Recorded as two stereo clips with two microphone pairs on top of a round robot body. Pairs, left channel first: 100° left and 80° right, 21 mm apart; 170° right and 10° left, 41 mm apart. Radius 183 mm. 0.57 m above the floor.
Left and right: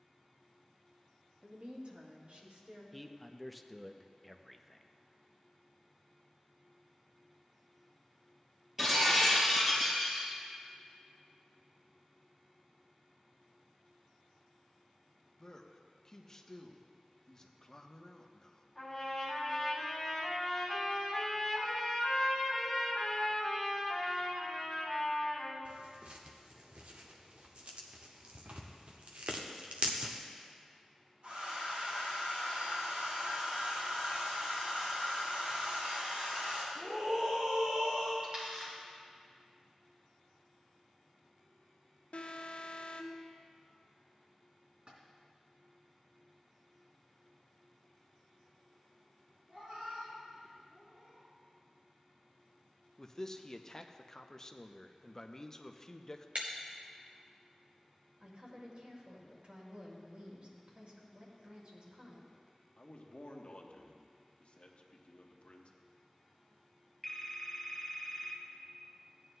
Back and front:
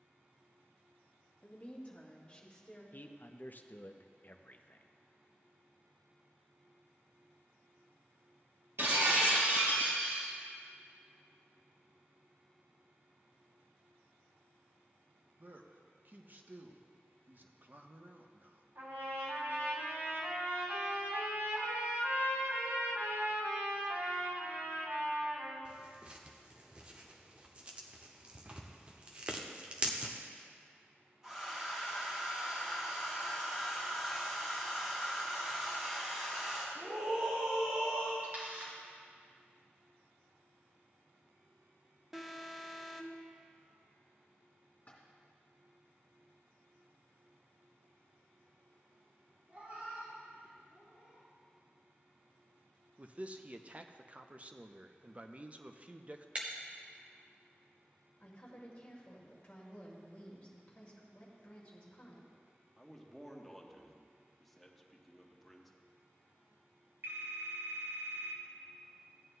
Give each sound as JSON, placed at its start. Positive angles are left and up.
{"t": 1.4, "sound": "a woman speaking", "azimuth_deg": -115, "distance_m": 1.7}
{"t": 2.9, "sound": "a man speaking", "azimuth_deg": -175, "distance_m": 0.8}
{"t": 8.8, "sound": "breaking glass", "azimuth_deg": -5, "distance_m": 2.5}
{"t": 15.4, "sound": "a man speaking", "azimuth_deg": 35, "distance_m": 1.1}
{"t": 18.8, "sound": "a trumpet", "azimuth_deg": 15, "distance_m": 3.5}
{"t": 25.6, "sound": "tearing paper", "azimuth_deg": -50, "distance_m": 0.6}
{"t": 31.2, "sound": "a hair dryer", "azimuth_deg": -65, "distance_m": 3.5}
{"t": 36.8, "sound": "a scream", "azimuth_deg": -25, "distance_m": 2.5}
{"t": 38.2, "sound": "a camera shutter", "azimuth_deg": -30, "distance_m": 2.5}
{"t": 42.1, "sound": "an alarm", "azimuth_deg": 95, "distance_m": 0.9}
{"t": 44.9, "sound": "a splash", "azimuth_deg": -120, "distance_m": 3.0}
{"t": 49.5, "sound": "a cat meowing", "azimuth_deg": -40, "distance_m": 4.0}
{"t": 53.0, "sound": "a man speaking", "azimuth_deg": 40, "distance_m": 0.8}
{"t": 56.4, "sound": "breaking glass", "azimuth_deg": -50, "distance_m": 0.6}
{"t": 58.2, "sound": "a woman speaking", "azimuth_deg": -100, "distance_m": 2.5}
{"t": 62.8, "sound": "a man speaking", "azimuth_deg": 105, "distance_m": 1.2}
{"t": 67.0, "sound": "a phone ringing", "azimuth_deg": 25, "distance_m": 0.9}